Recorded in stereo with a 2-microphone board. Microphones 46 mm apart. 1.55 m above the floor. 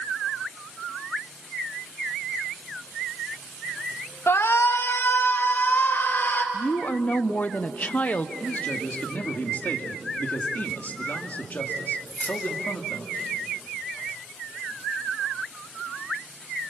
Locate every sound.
4.3 s a shout: 60° left (ahead or behind), 1.5 m; by 6.4 s 50° left (ahead or behind), 4 m
6.5 s a woman speaking: 35° left (ahead or behind), 0.9 m
8.4 s a man speaking: 40° left (ahead or behind), 2.5 m
12.1 s keys jangling: 40° left (ahead or behind), 5 m